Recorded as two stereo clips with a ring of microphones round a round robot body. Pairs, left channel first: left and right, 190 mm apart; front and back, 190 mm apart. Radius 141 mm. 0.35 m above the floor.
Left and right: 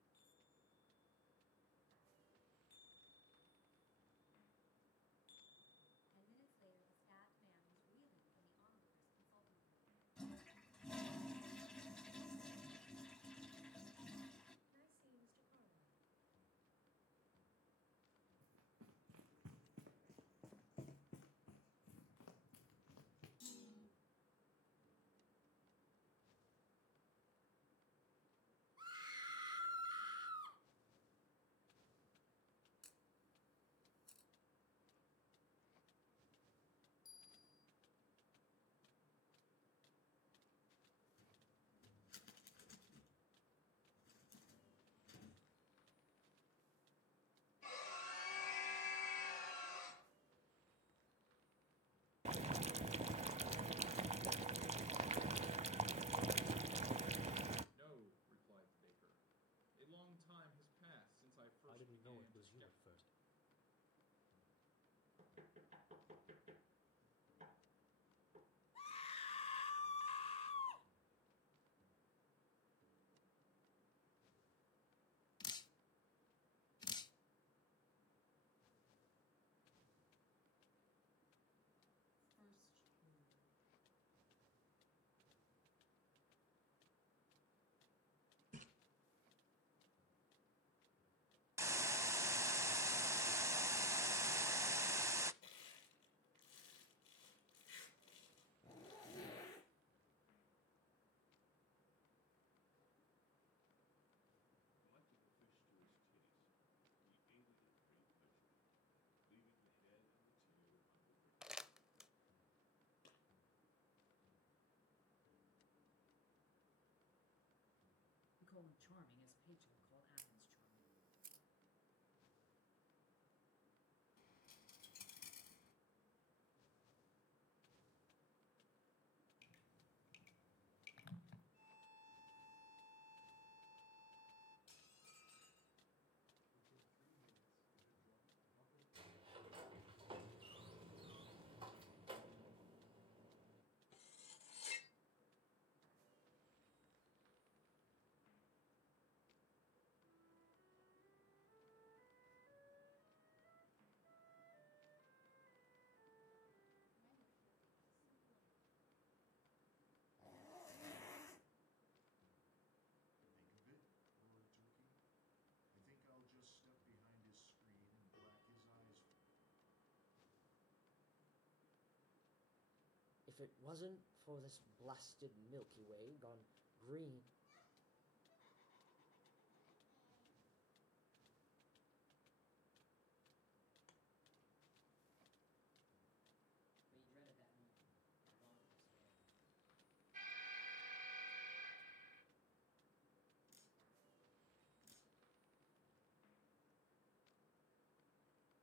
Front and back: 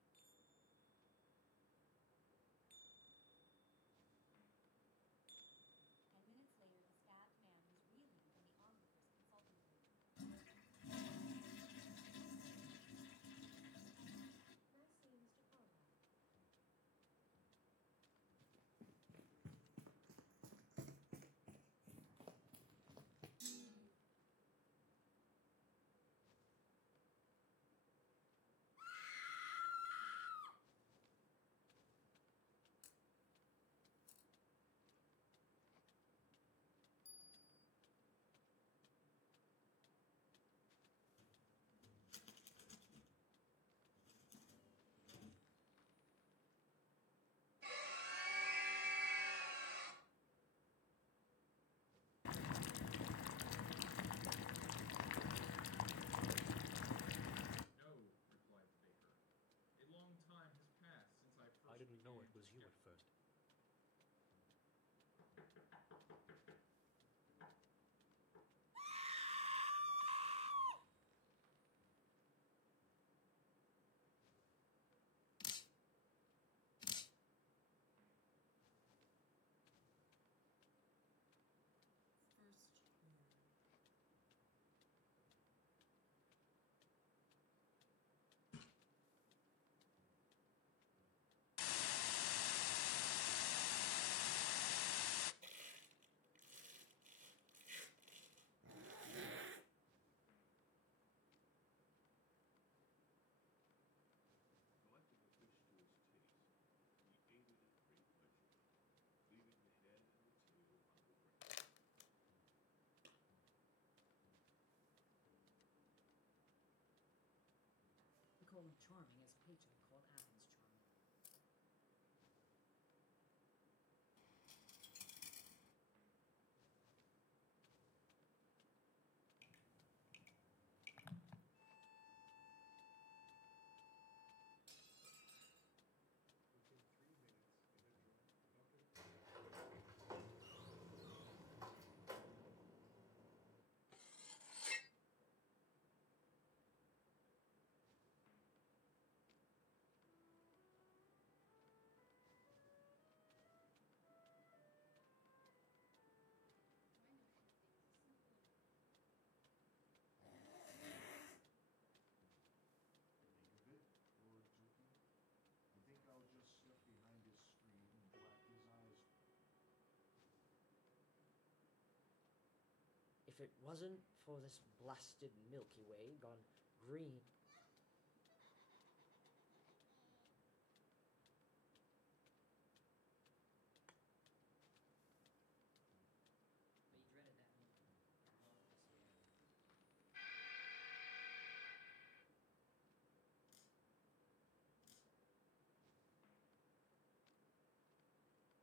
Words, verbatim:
Ten minutes later, the staff man was reeling from the onlookers consulting room. Merci, Mister Corwin. I didn't know it was you at first. First. We call him Charming, his paycheck called Athens Charming. I'll just step behind his screen and black his eyes. If it wasn't for this blasted Milky Way gone green... But he dreaded that moment.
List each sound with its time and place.
0.1 s a chime: 140° left, 2.5 m
6.1 s a woman speaking: 125° left, 3.5 m
10.2 s a toilet flushing: 5° left, 1.1 m
14.7 s a woman speaking: 115° right, 2 m
18.4 s running footsteps: 110° right, 2 m; by 23.3 s 110° left, 3 m
23.4 s a clunk: 160° left, 2 m
28.8 s a scream: 25° right, 4.5 m
32.8 s a camera shutter: straight ahead, 2 m
37.0 s a bell: 50° left, 1.0 m
41.2 s a cupboard door: 55° left, 4 m
47.6 s a scream: 150° left, 7.5 m
52.2 s boiling: 30° right, 0.6 m
57.7 s a man speaking: 25° right, 4 m
61.7 s a man speaking: 85° left, 1.4 m
65.2 s knocking: 40° right, 3.5 m
68.8 s a scream: 135° left, 1.2 m
75.4 s dripping: 45° left, 0.9 m
82.2 s a woman speaking: 175° right, 3 m
88.5 s a splash: 45° right, 2.5 m
91.6 s a hiss: 15° right, 0.6 m
95.4 s crushing: 135° left, 6 m
98.6 s a zipper: 165° left, 1.7 m
104.8 s a man speaking: 75° left, 4 m
111.4 s crumpling: 5° right, 0.7 m
113.0 s a clap: 150° left, 7 m
118.4 s a man speaking: 70° left, 4 m
120.2 s a camera shutter: 65° right, 0.9 m
124.2 s a dropped coin: 45° left, 1.3 m
129.4 s dripping: 75° left, 2.0 m
131.5 s a violin: 50° right, 2.5 m
134.7 s dishes clattering: 155° left, 8 m
136.5 s a man speaking: 145° left, 6.5 m
138.9 s a sliding door: 125° right, 1.6 m
143.9 s cutlery clinking: 80° left, 0.6 m
150.0 s a flute: 80° right, 3 m
157.0 s a woman speaking: 150° left, 8 m
160.2 s a zipper: 15° left, 3 m
163.3 s a man speaking: 95° right, 3 m
168.1 s a piano: 140° left, 7 m
173.3 s a man speaking: 100° right, 1.0 m
177.3 s laughter: 150° left, 4 m
183.9 s chopping: 105° left, 1.2 m
186.9 s a man speaking: 175° left, 7.5 m
190.1 s an alarm: 50° right, 4 m
193.5 s dripping: 15° right, 3 m